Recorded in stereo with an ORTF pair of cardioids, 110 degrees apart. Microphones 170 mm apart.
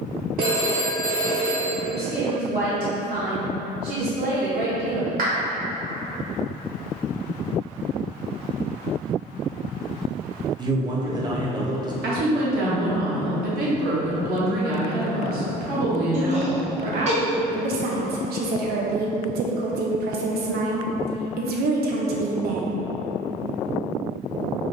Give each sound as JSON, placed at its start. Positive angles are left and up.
{"t": 0.4, "sound": "a phone ringing", "azimuth_deg": -50, "distance_m": 1.4}
{"t": 1.9, "sound": "a woman speaking", "azimuth_deg": -65, "distance_m": 2.0}
{"t": 5.2, "sound": "a clap", "azimuth_deg": -55, "distance_m": 1.5}
{"t": 10.6, "sound": "a man speaking", "azimuth_deg": -25, "distance_m": 0.8}
{"t": 12.0, "sound": "a woman speaking", "azimuth_deg": -65, "distance_m": 1.3}
{"t": 16.1, "sound": "laughter", "azimuth_deg": -40, "distance_m": 1.4}
{"t": 17.5, "sound": "a woman speaking", "azimuth_deg": -70, "distance_m": 0.8}